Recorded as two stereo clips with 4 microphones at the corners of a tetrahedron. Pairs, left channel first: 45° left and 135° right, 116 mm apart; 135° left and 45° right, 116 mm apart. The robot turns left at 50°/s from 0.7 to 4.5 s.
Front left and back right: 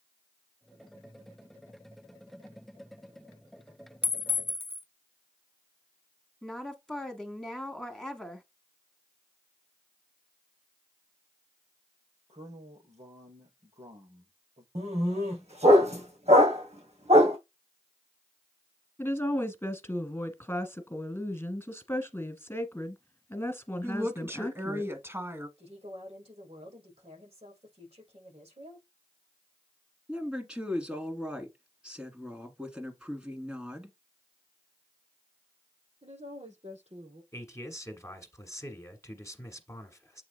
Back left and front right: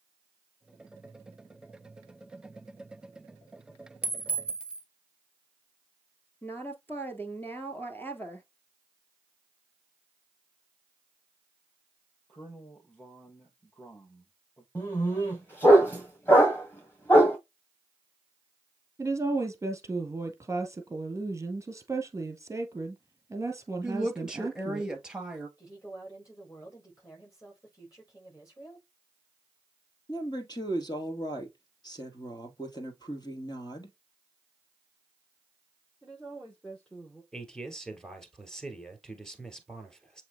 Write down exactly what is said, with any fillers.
Not a farthing now or ever. Colonel von Gramm. It is always best to avoid classical illusions, especially if sacred, unless one you has look them at your accurate. Airy attire. Did he go out into the world and declare himself the future king of Israel? Number two is all right, said Rob with an approving nod. It is always best to avoid... Aetius advised Placidia to dismiss Boniface.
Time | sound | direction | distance
4.0 | a clink | 90° right | 0.7 m
6.4 | a woman speaking | 125° left | 1.0 m
12.3 | a man speaking | 150° right | 6 m
14.8 | a dog barking | 155° right | 3 m
19.0 | a woman speaking | 5° right | 1.4 m
23.8 | a woman speaking | 120° right | 1.3 m
25.6 | a woman speaking | 165° right | 6 m
30.1 | a woman speaking | 150° left | 1.6 m
36.0 | a woman speaking | 145° right | 6 m
37.3 | a man speaking | 60° left | 1.4 m